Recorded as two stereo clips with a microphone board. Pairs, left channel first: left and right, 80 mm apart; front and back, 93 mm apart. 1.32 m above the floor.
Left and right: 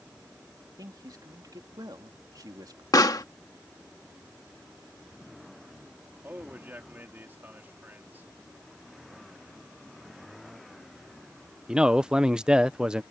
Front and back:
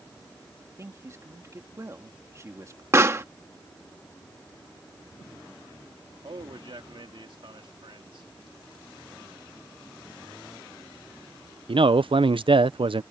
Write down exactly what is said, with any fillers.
"I think he's going to get well," she whispered. Forward, Jack made the astonished friends. You know, Fleming's death wasn't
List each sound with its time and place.
0.8 s a man speaking: 125° right
2.9 s a pop: 125° left
6.2 s a man speaking: 155° right
11.7 s a man speaking: 170° right